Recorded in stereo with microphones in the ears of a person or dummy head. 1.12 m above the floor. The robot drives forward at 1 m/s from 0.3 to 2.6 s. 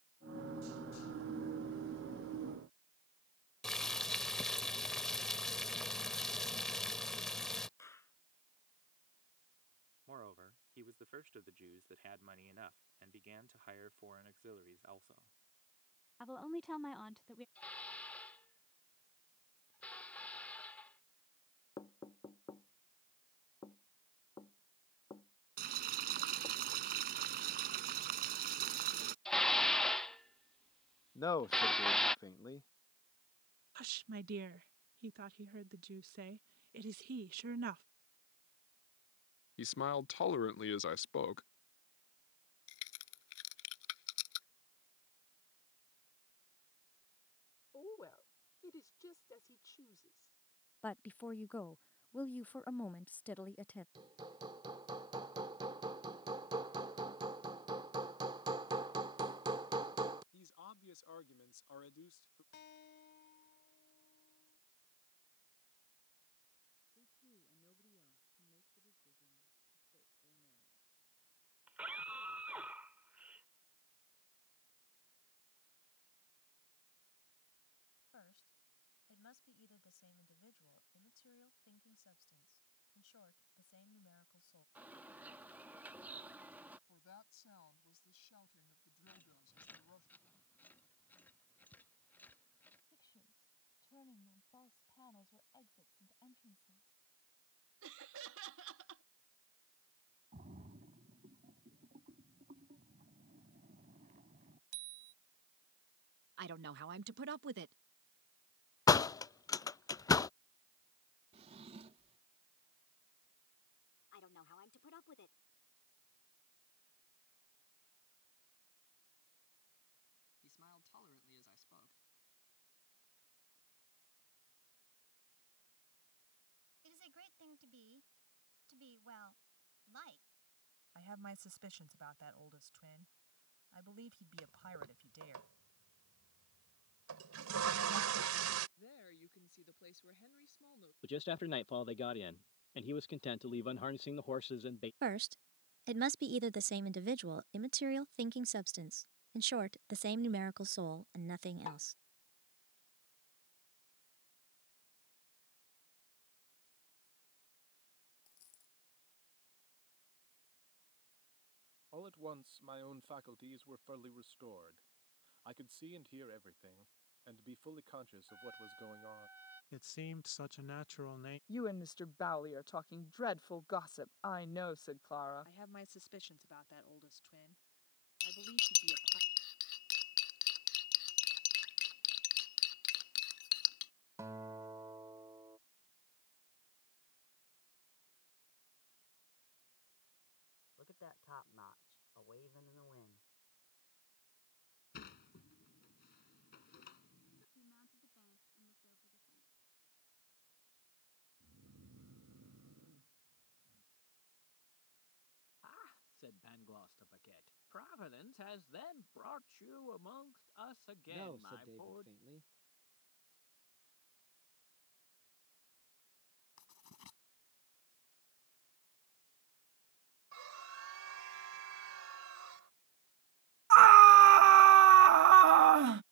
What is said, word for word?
Moreover, he was the first of the Jews that had money enough, and began to hire foreign auxiliaries also. I will only tell my aunt that we... No, said David faintly. Hush, my dear, he thought he heard the Jew say. It is he, sure enough. He smiled tolerantly as I spoke. Oh, well, it is just as he chooses. But before you go, will you for a moment steadily attend? These obvious arguments are adduced for... They two and nobody else can make the decision to quit their marriage. First, it must be either the same individual, immaterial, thinking substance. In short, the same numerical soul. For that sound was the shouting of the drillbills as they rushed. Pictures, turning on false panels were exits and entrances. I don't know how I'm to put up with it. I don't know how I'm to put up with it. He smiled tolerantly as I spoke. It is a great thing to be, to be, well, like. I have my suspicions about that oldest twin. I believe he'd be a pirate if he dared. There you can see the place where Henry Smallnote... But just after nightfall they got in, and he was content to leave unharnessing the horses and bait... First, it must be either the same individual, immaterial, thinking substance. In short, the same numerical soul, and nothing else. All at once, my own faculties were fully restored. I could see and hear everything, and be fully conscious of what was going on. It seemed such a natural name. You and Mister Bowley are talking dreadful gossip, I know, said Clara. I have my suspicions about that oldest twin. I believe he'd be a pirate. Look at that top notch, a waving in the wind. He mounted the bank and looked over the fence. Ah, said Pangloss to Paquette, Providence has then brought you amongst us again, no, my said David board. Faintly.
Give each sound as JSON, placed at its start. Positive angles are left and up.
{"t": 3.6, "sound": "boiling", "side_deg": 10}
{"t": 7.8, "sound": "a clap", "side_deg": 10}
{"t": 10.1, "sound": "a man speaking", "side_deg": -40}
{"t": 16.2, "sound": "a woman speaking", "side_deg": 0}
{"t": 17.6, "sound": "dishes clattering", "side_deg": 15}
{"t": 21.8, "sound": "knocking", "side_deg": 15}
{"t": 25.6, "sound": "boiling", "side_deg": -50}
{"t": 29.2, "sound": "dishes clattering", "side_deg": 10}
{"t": 31.1, "sound": "a man speaking", "side_deg": 15}
{"t": 33.8, "sound": "a woman speaking", "side_deg": -50}
{"t": 39.6, "sound": "a man speaking", "side_deg": 55}
{"t": 42.7, "sound": "a crack", "side_deg": 60}
{"t": 47.7, "sound": "a woman speaking", "side_deg": 10}
{"t": 50.8, "sound": "a woman speaking", "side_deg": 10}
{"t": 54.0, "sound": "hammering", "side_deg": -20}
{"t": 60.3, "sound": "a man speaking", "side_deg": 75}
{"t": 62.5, "sound": "a guitar", "side_deg": 65}
{"t": 67.0, "sound": "a woman speaking", "side_deg": 15}
{"t": 71.7, "sound": "a scream", "side_deg": -10}
{"t": 78.1, "sound": "a woman speaking", "side_deg": 65}
{"t": 84.8, "sound": "a bird", "side_deg": -5}
{"t": 86.9, "sound": "a woman speaking", "side_deg": 85}
{"t": 89.1, "sound": "a squeak", "side_deg": 15}
{"t": 92.9, "sound": "a woman speaking", "side_deg": 15}
{"t": 97.8, "sound": "laughter", "side_deg": -70}
{"t": 100.3, "sound": "a splash", "side_deg": -35}
{"t": 104.7, "sound": "a bicycle bell", "side_deg": -75}
{"t": 106.4, "sound": "a woman speaking", "side_deg": -55}
{"t": 108.9, "sound": "a door slam", "side_deg": 15}
{"t": 111.3, "sound": "a drawer", "side_deg": -30}
{"t": 114.1, "sound": "a woman speaking", "side_deg": 50}
{"t": 120.4, "sound": "a man speaking", "side_deg": 70}
{"t": 126.8, "sound": "a woman speaking", "side_deg": -75}
{"t": 130.9, "sound": "a woman speaking", "side_deg": -65}
{"t": 134.4, "sound": "a toilet flushing", "side_deg": -80}
{"t": 138.8, "sound": "a woman speaking", "side_deg": 80}
{"t": 141.0, "sound": "a man speaking", "side_deg": 40}
{"t": 145.0, "sound": "a woman speaking", "side_deg": -40}
{"t": 151.7, "sound": "a snare drum", "side_deg": 30}
{"t": 158.3, "sound": "a dropped coin", "side_deg": 85}
{"t": 161.9, "sound": "a man speaking", "side_deg": -30}
{"t": 168.3, "sound": "a trumpet", "side_deg": -5}
{"t": 169.7, "sound": "a man speaking", "side_deg": 75}
{"t": 171.5, "sound": "a woman speaking", "side_deg": 15}
{"t": 175.4, "sound": "a woman speaking", "side_deg": 65}
{"t": 178.2, "sound": "cutlery clinking", "side_deg": 50}
{"t": 184.2, "sound": "a guitar", "side_deg": -20}
{"t": 190.8, "sound": "a man speaking", "side_deg": 65}
{"t": 194.9, "sound": "a sliding door", "side_deg": 60}
{"t": 197.6, "sound": "a woman speaking", "side_deg": 85}
{"t": 201.4, "sound": "snoring", "side_deg": -75}
{"t": 205.6, "sound": "a man speaking", "side_deg": 75}
{"t": 211.1, "sound": "a man speaking", "side_deg": -30}
{"t": 216.6, "sound": "writing", "side_deg": 65}
{"t": 220.3, "sound": "a scream", "side_deg": -75}
{"t": 223.7, "sound": "a scream", "side_deg": -60}